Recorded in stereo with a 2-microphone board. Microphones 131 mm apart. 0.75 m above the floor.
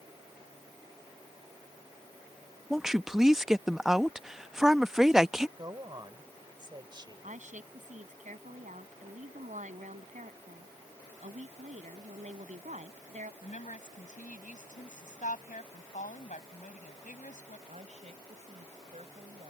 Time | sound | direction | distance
2.7 | a woman speaking | 5° right (ahead or behind) | ?
5.6 | a woman speaking | 35° right (ahead or behind) | ?
7.2 | a woman speaking | 75° right (ahead or behind) | ?
13.4 | a woman speaking | 80° left | ?
17.7 | a woman speaking | 65° right (ahead or behind) | ?